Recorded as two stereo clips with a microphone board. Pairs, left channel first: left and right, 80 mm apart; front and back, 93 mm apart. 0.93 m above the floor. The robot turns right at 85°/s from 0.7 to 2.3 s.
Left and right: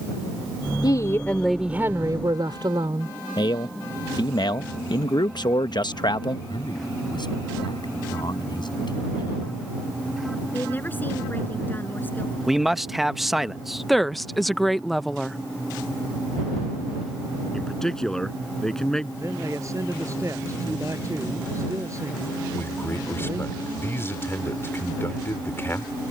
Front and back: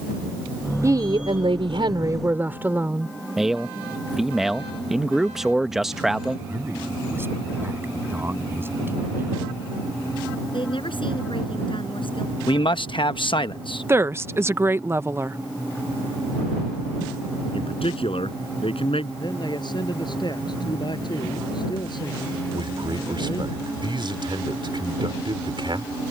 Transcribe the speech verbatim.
He and Lady Henry were left alone. Male, female, in groups, or just traveling? Henry whispered back, dog hesitated. We've never seen a breaking done more skillful. We must have silence. Thirst is a great leveler. In particular, they can make... Then they ascended the steps, two by two, still singing. With great respect, these attendants conducted the camp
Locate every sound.
0.8 s a woman speaking: 120° left; by 3.1 s 115° right
3.4 s a man speaking: 95° left
6.5 s a man speaking: 115° left
10.5 s a woman speaking: 25° left
12.5 s a man speaking: 5° right
13.9 s a woman speaking: straight behind
17.5 s a man speaking: 5° left
19.2 s a man speaking: 40° right
22.5 s a man speaking: 150° left